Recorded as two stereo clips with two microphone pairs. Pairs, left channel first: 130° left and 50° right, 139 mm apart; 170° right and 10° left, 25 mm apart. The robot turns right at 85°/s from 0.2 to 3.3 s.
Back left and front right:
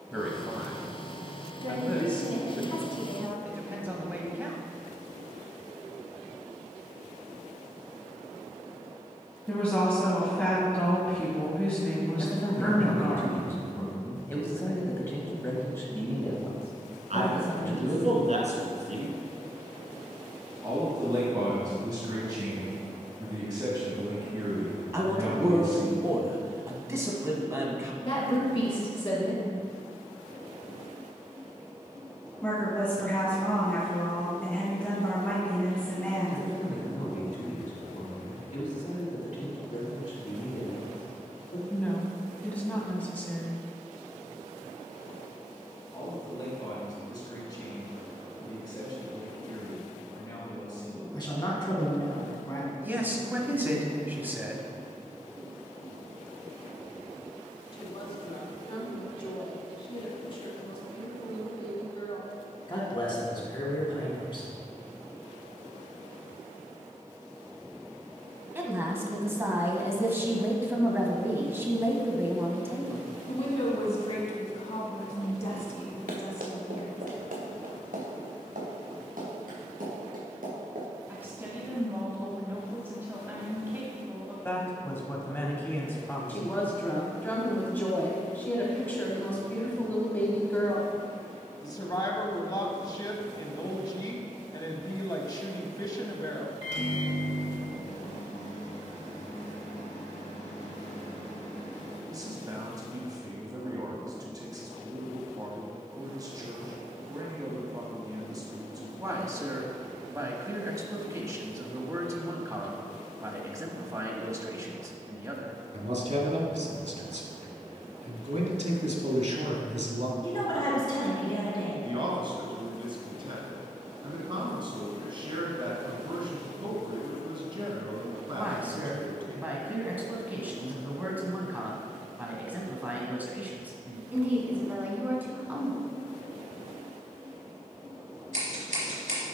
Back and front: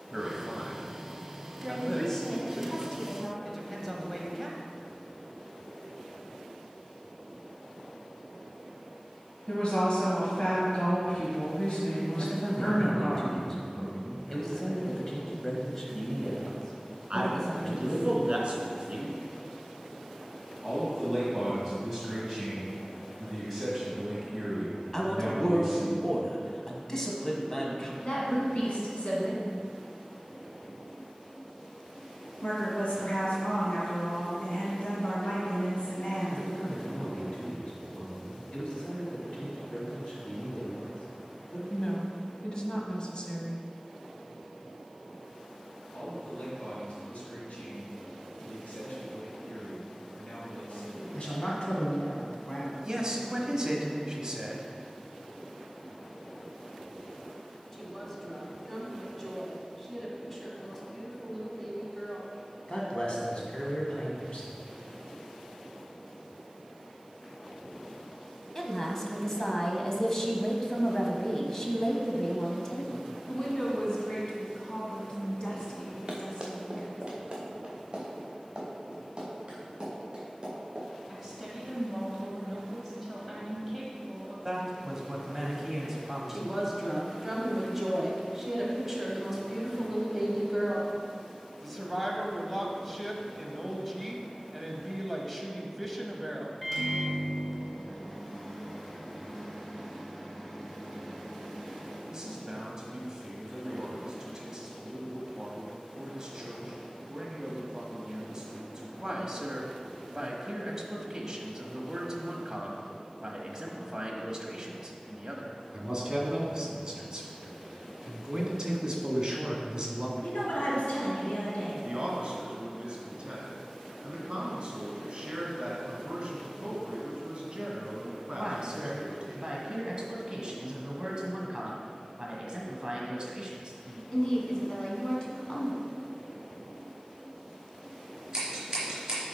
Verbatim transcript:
Very fine. It depends on the way you count. There was also a fat, dull pupil whose name was Bernard. It was decided that the change of revenue should be made at once. I was not to do that sort of thing. All of the lake bottoms of this great chain, with the exception of Lake Erie, I want a world order, a disciplined mankind. That would beast, said it. Margaret was perhaps wrong after all, and had Dunbar might be an innocent man. It was decided that the change of revenue should be made at once. But no, it is not necessary. All of the lake bottoms of this great chain, with the exception of Lake Erie, are now below sea level. I shall not trouble you. Well, yes, what is it? She said. It was a young joy. She had a picture of the most beautiful little baby girl. God bless those earlier pioneers. At last, with a sigh, as if she waked from a reverie, she laid the ring on the table. The window was draped with cobwebs and dusty, dusty hair. I studied and mulled over notebooks until I am capable of... That was what the Manichaeans promised. She was drunk, drunk with joy. She had a picture of the most beautiful little baby girl. The survivor would lock the ship in an old jeep, and it'd be like shooting fish in a barrel. This is bound to be the thing if every artist who takes his own little parlor, or his church, or any other propagandist group to... Why, sir, by clear explications of the words in one column, by exemplifying illustrations in the other. I must have an episode, Miss Spencer. I'm going to take this boat ashore in this lumber. You know what I was telling you the other day? The officers were discontented, and the common soldiers shared that aversion to popery which was general in the class. Why, sir, by clear explications of the words in one column, by exemplifying illustrations. Indeed, Isabella, you are too humble.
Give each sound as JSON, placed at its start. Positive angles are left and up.
{"t": 0.1, "sound": "a man speaking", "azimuth_deg": 30, "distance_m": 1.0}
{"t": 1.6, "sound": "a woman speaking", "azimuth_deg": 85, "distance_m": 1.7}
{"t": 3.5, "sound": "a woman speaking", "azimuth_deg": -85, "distance_m": 1.2}
{"t": 9.5, "sound": "a woman speaking", "azimuth_deg": -155, "distance_m": 1.8}
{"t": 12.2, "sound": "a man speaking", "azimuth_deg": 160, "distance_m": 1.1}
{"t": 17.1, "sound": "a man speaking", "azimuth_deg": -30, "distance_m": 3.0}
{"t": 20.6, "sound": "a man speaking", "azimuth_deg": -80, "distance_m": 1.8}
{"t": 24.9, "sound": "a man speaking", "azimuth_deg": -105, "distance_m": 1.4}
{"t": 28.0, "sound": "a woman speaking", "azimuth_deg": 170, "distance_m": 2.5}
{"t": 32.4, "sound": "a woman speaking", "azimuth_deg": -155, "distance_m": 2.5}
{"t": 36.3, "sound": "a man speaking", "azimuth_deg": 150, "distance_m": 3.0}
{"t": 41.7, "sound": "a woman speaking", "azimuth_deg": -155, "distance_m": 1.2}
{"t": 45.9, "sound": "a man speaking", "azimuth_deg": -175, "distance_m": 3.0}
{"t": 51.1, "sound": "a man speaking", "azimuth_deg": 180, "distance_m": 2.0}
{"t": 52.8, "sound": "a man speaking", "azimuth_deg": 5, "distance_m": 1.1}
{"t": 57.7, "sound": "a woman speaking", "azimuth_deg": 120, "distance_m": 1.9}
{"t": 62.7, "sound": "a man speaking", "azimuth_deg": 175, "distance_m": 2.0}
{"t": 68.5, "sound": "a woman speaking", "azimuth_deg": -110, "distance_m": 1.4}
{"t": 73.3, "sound": "a woman speaking", "azimuth_deg": 150, "distance_m": 2.5}
{"t": 76.1, "sound": "running footsteps", "azimuth_deg": -50, "distance_m": 2.5}
{"t": 81.1, "sound": "a woman speaking", "azimuth_deg": -85, "distance_m": 1.6}
{"t": 84.4, "sound": "a man speaking", "azimuth_deg": 85, "distance_m": 1.3}
{"t": 86.3, "sound": "a woman speaking", "azimuth_deg": 70, "distance_m": 1.6}
{"t": 91.6, "sound": "a woman speaking", "azimuth_deg": 115, "distance_m": 1.1}
{"t": 96.6, "sound": "a microwave", "azimuth_deg": 120, "distance_m": 1.5}
{"t": 102.1, "sound": "a man speaking", "azimuth_deg": -25, "distance_m": 1.1}
{"t": 109.0, "sound": "a man speaking", "azimuth_deg": -20, "distance_m": 1.1}
{"t": 115.7, "sound": "a man speaking", "azimuth_deg": -50, "distance_m": 1.7}
{"t": 120.2, "sound": "a woman speaking", "azimuth_deg": -175, "distance_m": 3.0}
{"t": 121.8, "sound": "a man speaking", "azimuth_deg": -15, "distance_m": 2.0}
{"t": 128.3, "sound": "a man speaking", "azimuth_deg": 20, "distance_m": 1.5}
{"t": 134.1, "sound": "a woman speaking", "azimuth_deg": -120, "distance_m": 1.9}
{"t": 138.3, "sound": "scissors", "azimuth_deg": -60, "distance_m": 3.0}